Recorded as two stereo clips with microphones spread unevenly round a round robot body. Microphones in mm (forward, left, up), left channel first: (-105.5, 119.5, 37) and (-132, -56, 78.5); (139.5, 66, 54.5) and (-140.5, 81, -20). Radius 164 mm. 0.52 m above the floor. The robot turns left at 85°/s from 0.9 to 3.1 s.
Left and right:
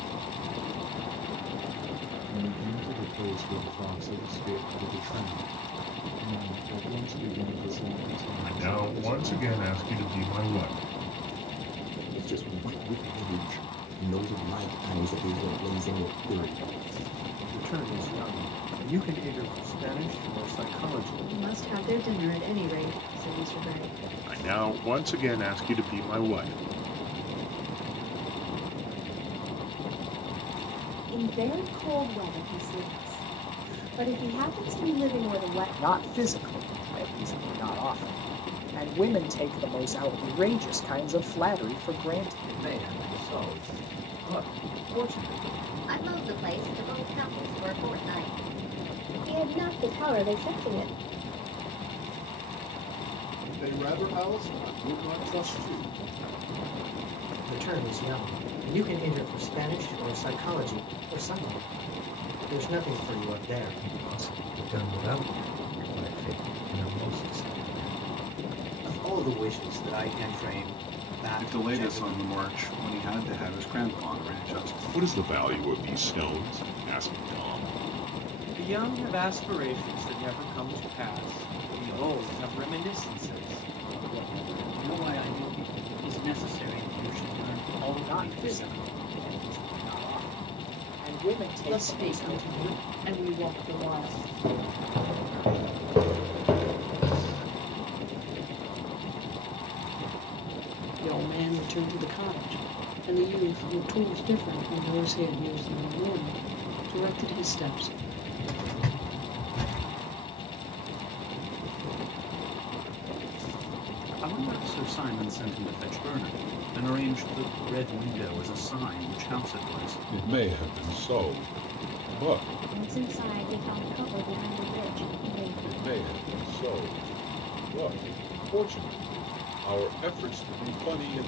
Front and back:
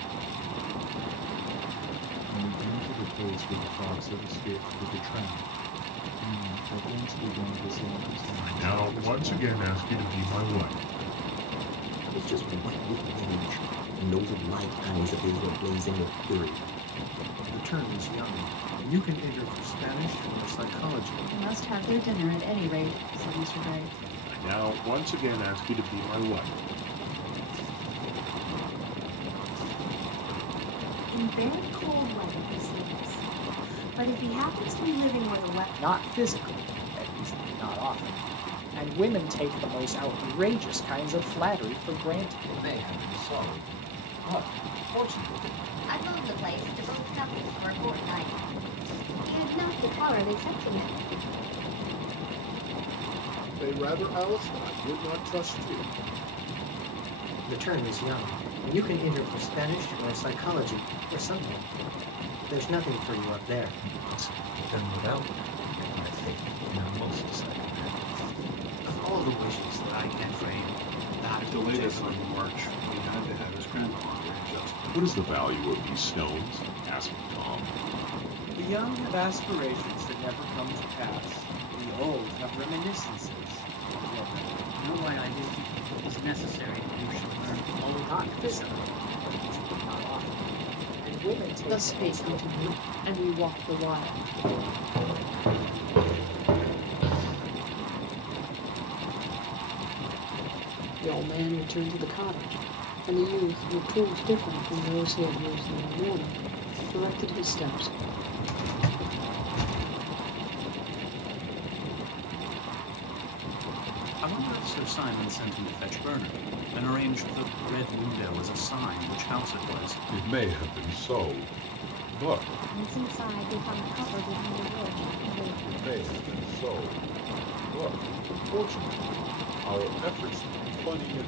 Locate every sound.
2.3 s a man speaking: 10° left, 0.8 m; by 9.4 s 60° right, 0.8 m
8.4 s a man speaking: 35° left, 1.5 m
12.1 s a man speaking: 35° left, 1.0 m
17.5 s a man speaking: 5° right, 0.7 m
21.2 s a woman speaking: 40° right, 1.5 m
24.3 s a man speaking: 155° left, 0.7 m
31.1 s a woman speaking: 25° right, 1.8 m
35.8 s a man speaking: 115° left, 0.8 m
42.5 s a man speaking: 15° right, 1.7 m
45.9 s a woman speaking: 70° right, 1.5 m
49.3 s a woman speaking: 30° right, 2 m
53.6 s a man speaking: 85° left, 1.2 m
57.5 s a man speaking: 40° right, 1.5 m
63.8 s a man speaking: 15° right, 2 m
68.8 s a man speaking: 15° right, 1.6 m
71.4 s a man speaking: 150° left, 1.7 m
74.9 s a man speaking: 85° right, 0.7 m
78.6 s a man speaking: 95° left, 1.3 m
84.8 s a man speaking: 50° left, 1.3 m
88.0 s a man speaking: 110° left, 1.6 m
91.7 s a woman speaking: 35° right, 1.4 m
94.4 s footsteps: 90° right, 1.0 m; by 97.5 s 155° left, 1.0 m
101.0 s a woman speaking: 80° left, 1.2 m
108.0 s a cupboard door: 10° left, 1.5 m
114.2 s a man speaking: straight ahead, 0.9 m
120.1 s a man speaking: 130° right, 0.9 m
122.7 s a woman speaking: 90° right, 0.8 m
125.6 s a man speaking: 110° left, 1.9 m